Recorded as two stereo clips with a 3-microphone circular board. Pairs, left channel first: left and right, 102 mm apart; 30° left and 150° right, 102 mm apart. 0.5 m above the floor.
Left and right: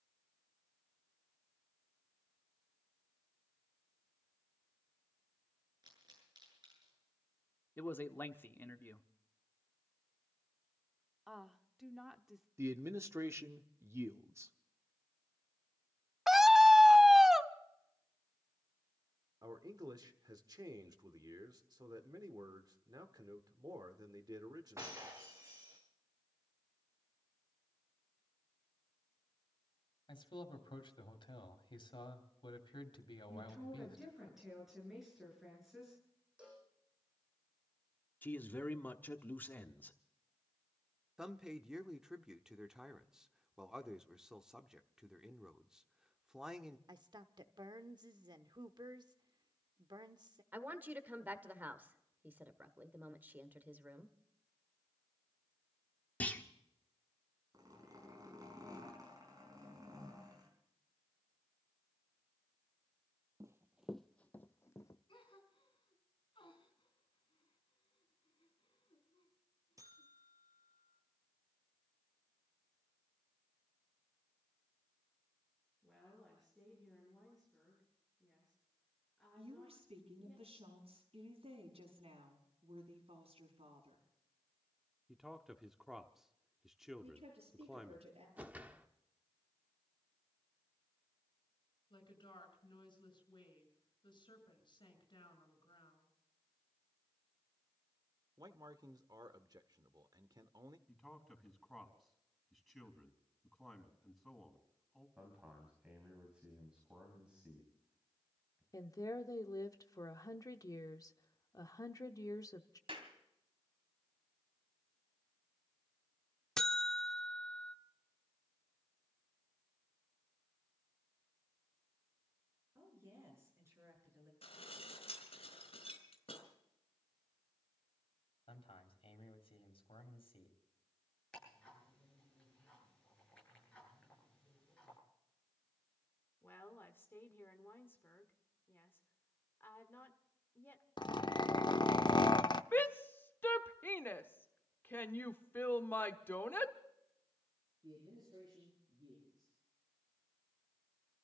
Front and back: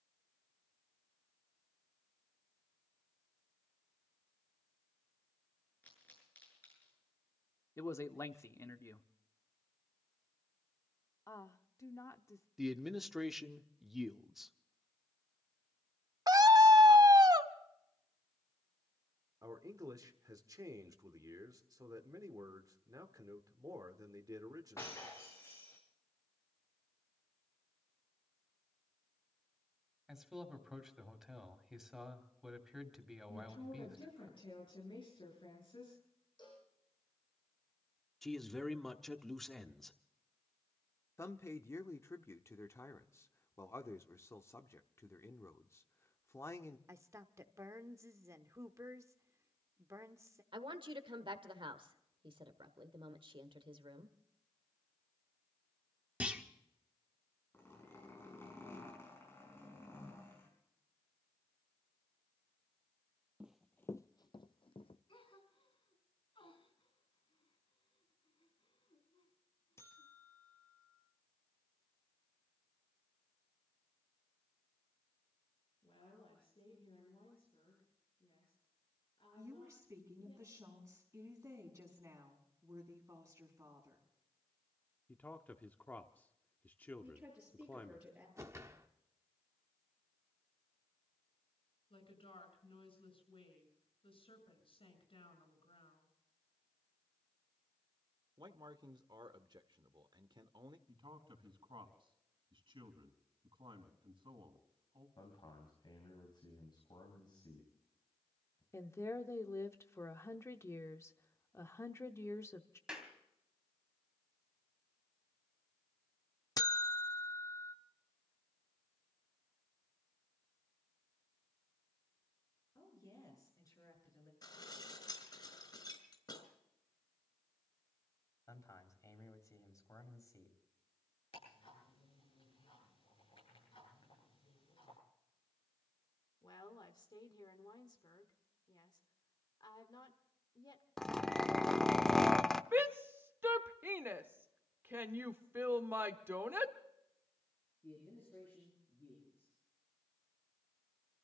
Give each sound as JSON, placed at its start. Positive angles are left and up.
{"t": 5.8, "sound": "a pop", "azimuth_deg": -45, "distance_m": 8.5}
{"t": 7.8, "sound": "a man speaking", "azimuth_deg": 50, "distance_m": 0.7}
{"t": 11.3, "sound": "a woman speaking", "azimuth_deg": -5, "distance_m": 0.8}
{"t": 12.6, "sound": "a man speaking", "azimuth_deg": -65, "distance_m": 0.8}
{"t": 16.3, "sound": "a scream", "azimuth_deg": -175, "distance_m": 0.9}
{"t": 19.4, "sound": "a man speaking", "azimuth_deg": -115, "distance_m": 1.4}
{"t": 24.8, "sound": "breaking glass", "azimuth_deg": -30, "distance_m": 4.5}
{"t": 30.1, "sound": "a man speaking", "azimuth_deg": 125, "distance_m": 2.5}
{"t": 33.3, "sound": "a woman speaking", "azimuth_deg": 0, "distance_m": 7.5}
{"t": 36.4, "sound": "a cowbell", "azimuth_deg": -10, "distance_m": 8.0}
{"t": 38.2, "sound": "a man speaking", "azimuth_deg": 110, "distance_m": 1.1}
{"t": 41.2, "sound": "a man speaking", "azimuth_deg": -10, "distance_m": 1.0}
{"t": 46.9, "sound": "a woman speaking", "azimuth_deg": -105, "distance_m": 1.1}
{"t": 50.5, "sound": "a woman speaking", "azimuth_deg": -160, "distance_m": 1.3}
{"t": 56.2, "sound": "a clunk", "azimuth_deg": 145, "distance_m": 1.5}
{"t": 57.5, "sound": "a zipper", "azimuth_deg": -35, "distance_m": 5.5}
{"t": 63.4, "sound": "running footsteps", "azimuth_deg": -85, "distance_m": 0.5}
{"t": 65.1, "sound": "a gasp", "azimuth_deg": 55, "distance_m": 5.5}
{"t": 69.8, "sound": "a buzzer", "azimuth_deg": -35, "distance_m": 4.0}
{"t": 75.8, "sound": "a woman speaking", "azimuth_deg": 0, "distance_m": 8.5}
{"t": 79.4, "sound": "a woman speaking", "azimuth_deg": -90, "distance_m": 5.5}
{"t": 85.1, "sound": "a man speaking", "azimuth_deg": -5, "distance_m": 0.8}
{"t": 87.0, "sound": "a woman speaking", "azimuth_deg": -75, "distance_m": 9.0}
{"t": 88.4, "sound": "a whoosh", "azimuth_deg": -150, "distance_m": 1.2}
{"t": 91.9, "sound": "a woman speaking", "azimuth_deg": 50, "distance_m": 6.5}
{"t": 98.4, "sound": "a man speaking", "azimuth_deg": -130, "distance_m": 1.1}
{"t": 100.9, "sound": "a man speaking", "azimuth_deg": 180, "distance_m": 4.0}
{"t": 105.2, "sound": "a man speaking", "azimuth_deg": -10, "distance_m": 4.0}
{"t": 108.7, "sound": "a woman speaking", "azimuth_deg": 70, "distance_m": 0.9}
{"t": 112.9, "sound": "a clap", "azimuth_deg": -70, "distance_m": 3.0}
{"t": 116.6, "sound": "a buzzer", "azimuth_deg": 10, "distance_m": 0.9}
{"t": 122.8, "sound": "a woman speaking", "azimuth_deg": -25, "distance_m": 8.5}
{"t": 124.4, "sound": "dishes clattering", "azimuth_deg": 75, "distance_m": 3.5}
{"t": 128.5, "sound": "a man speaking", "azimuth_deg": 85, "distance_m": 3.0}
{"t": 131.3, "sound": "ticking", "azimuth_deg": 10, "distance_m": 9.0}
{"t": 136.4, "sound": "a woman speaking", "azimuth_deg": 35, "distance_m": 1.8}
{"t": 141.0, "sound": "a zipper", "azimuth_deg": 115, "distance_m": 0.6}
{"t": 142.7, "sound": "a shout", "azimuth_deg": 150, "distance_m": 1.0}
{"t": 147.8, "sound": "a man speaking", "azimuth_deg": -40, "distance_m": 8.0}